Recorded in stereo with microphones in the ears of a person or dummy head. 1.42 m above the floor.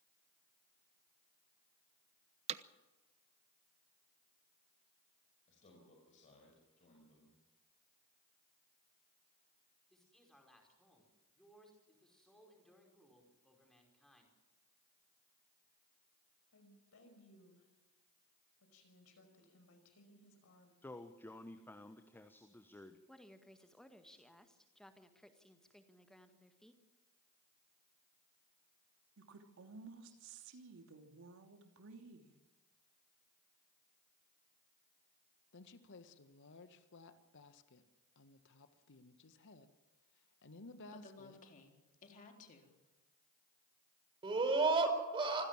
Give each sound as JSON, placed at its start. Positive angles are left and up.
{"t": 2.5, "sound": "hammering", "side_deg": -40, "distance_m": 0.9}
{"t": 5.5, "sound": "a man speaking", "side_deg": 45, "distance_m": 6.0}
{"t": 9.9, "sound": "a man speaking", "side_deg": 5, "distance_m": 4.5}
{"t": 16.5, "sound": "a woman speaking", "side_deg": 85, "distance_m": 5.5}
{"t": 20.8, "sound": "a man speaking", "side_deg": 10, "distance_m": 1.1}
{"t": 23.1, "sound": "a woman speaking", "side_deg": 0, "distance_m": 1.7}
{"t": 29.2, "sound": "a woman speaking", "side_deg": -70, "distance_m": 2.5}
{"t": 35.5, "sound": "a woman speaking", "side_deg": 60, "distance_m": 1.6}
{"t": 40.9, "sound": "a woman speaking", "side_deg": 45, "distance_m": 3.5}
{"t": 44.2, "sound": "a scream", "side_deg": -30, "distance_m": 4.5}